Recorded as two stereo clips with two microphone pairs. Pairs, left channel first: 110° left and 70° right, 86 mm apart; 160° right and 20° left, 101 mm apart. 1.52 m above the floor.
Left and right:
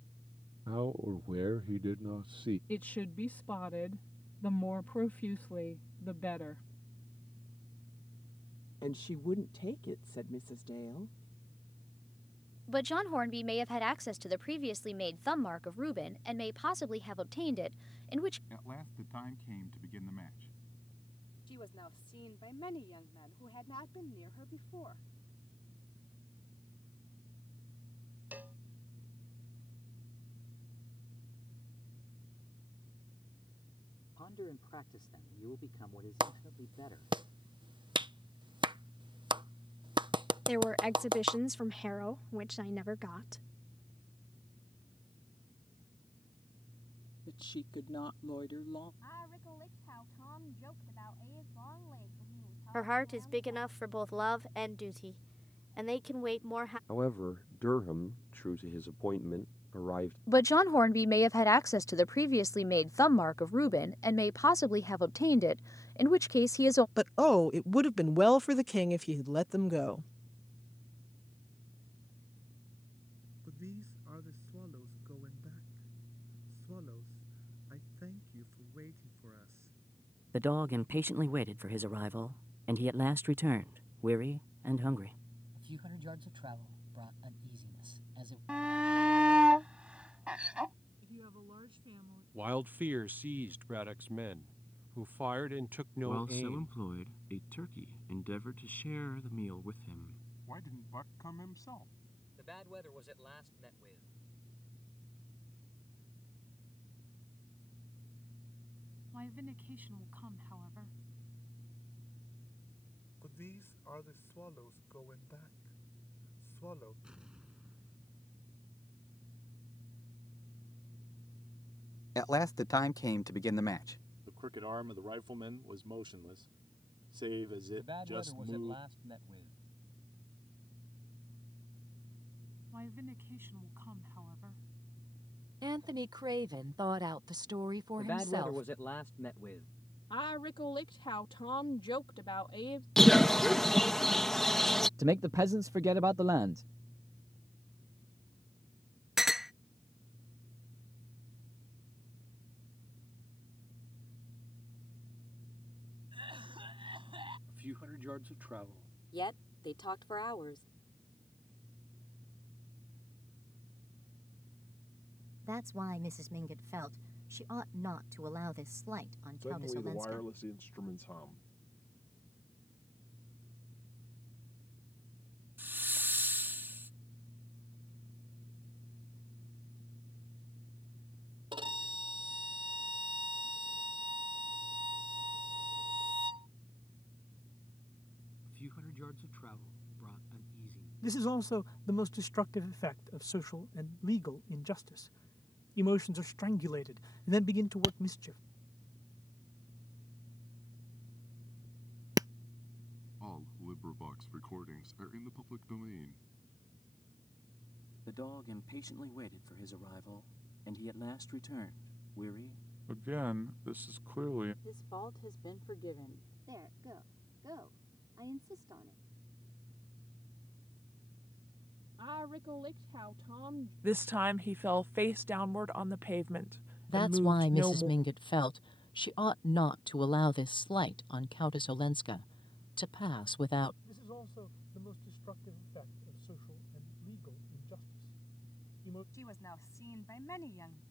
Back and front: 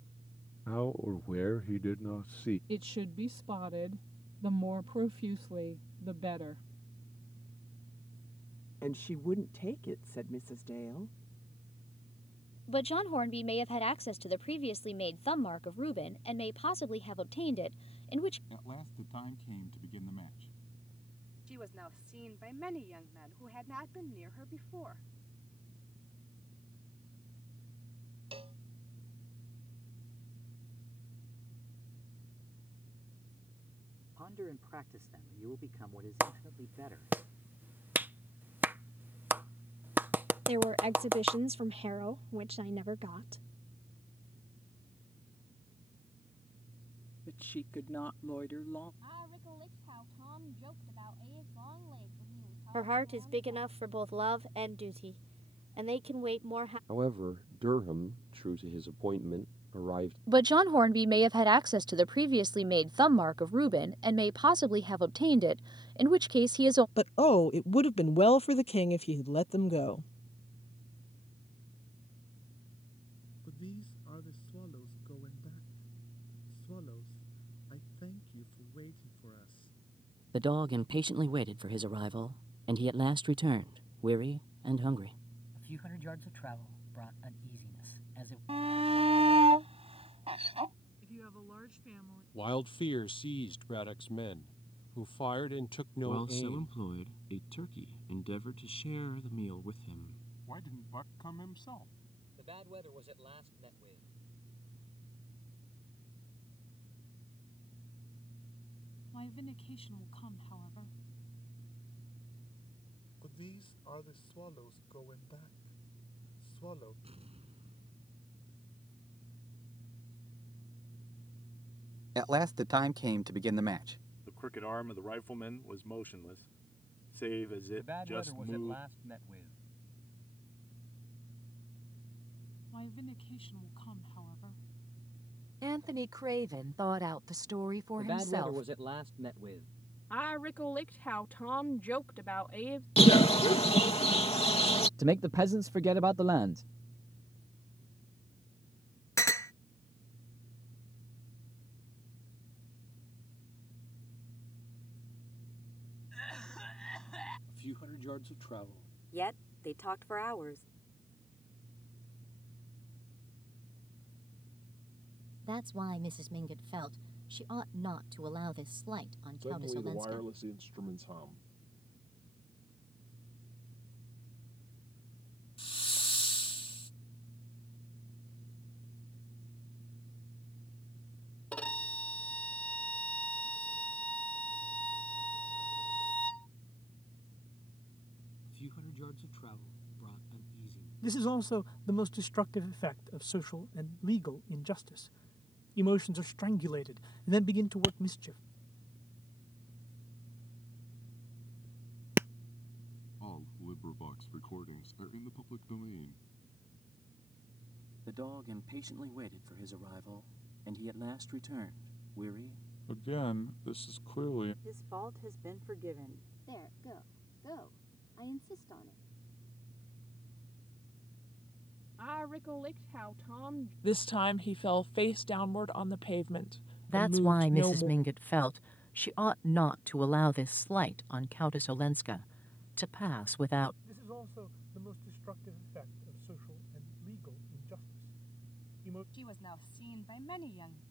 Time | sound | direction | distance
0.7 | a man speaking | 90° right | ?
2.7 | a woman speaking | 40° left | ?
8.8 | a woman speaking | 135° left | ?
12.7 | a woman speaking | 165° right | ?
18.5 | a man speaking | straight behind | ?
21.5 | a woman speaking | 100° left | ?
28.3 | a cowbell | straight ahead | ?
34.2 | a man speaking | 85° left | ?
36.2 | a clap | 50° right | ?
40.5 | a woman speaking | 15° left | ?
47.3 | a woman speaking | 130° left | ?
49.0 | a woman speaking | 50° left | ?
52.7 | a woman speaking | 20° left | ?
56.9 | a man speaking | 45° left | ?
60.3 | a woman speaking | 65° left | ?
67.0 | a woman speaking | 160° right | ?
73.4 | a man speaking | 130° right | ?
80.3 | a man speaking | 10° right | ?
85.5 | a man speaking | 90° right | ?
88.5 | a shout | 5° left | ?
91.0 | a woman speaking | 60° right | ?
92.3 | a man speaking | 140° right | ?
96.0 | a man speaking | straight behind | ?
100.5 | a man speaking | 155° left | ?
102.4 | a man speaking | 20° left | ?
109.1 | a woman speaking | 140° right | ?
113.2 | a man speaking | 170° left | ?
117.0 | an explosion | 10° left | ?
122.2 | a man speaking | 65° left | ?
124.3 | a man speaking | 90° right | ?
127.8 | a man speaking | 50° right | ?
132.7 | a woman speaking | 135° right | ?
135.6 | a woman speaking | 35° right | ?
138.0 | a man speaking | 45° left | ?
140.1 | a woman speaking | 125° left | ?
143.0 | a bird | 165° right | ?
145.0 | a man speaking | 30° right | ?
149.2 | a clink | 155° right | ?
156.1 | a cough | 75° right | ?
157.5 | a man speaking | 140° right | ?
159.1 | a woman speaking | 135° left | ?
165.4 | a woman speaking | 15° right | ?
169.4 | a man speaking | 45° left | ?
175.6 | a hiss | 135° right | ?
181.5 | a violin | 85° right | ?
188.4 | a man speaking | straight behind | ?
191.0 | a man speaking | 155° left | ?
197.8 | tapping | 40° right | ?
203.2 | a man speaking | 155° right | ?
208.1 | a man speaking | 70° left | ?
212.9 | a man speaking | 140° right | ?
214.6 | a woman speaking | 80° left | ?
216.5 | a woman speaking | 115° right | ?
222.0 | a woman speaking | 55° right | ?
223.8 | a woman speaking | 135° right | ?
226.9 | a woman speaking | 125° left | ?
233.8 | a man speaking | 90° left | ?
239.1 | a woman speaking | 160° left | ?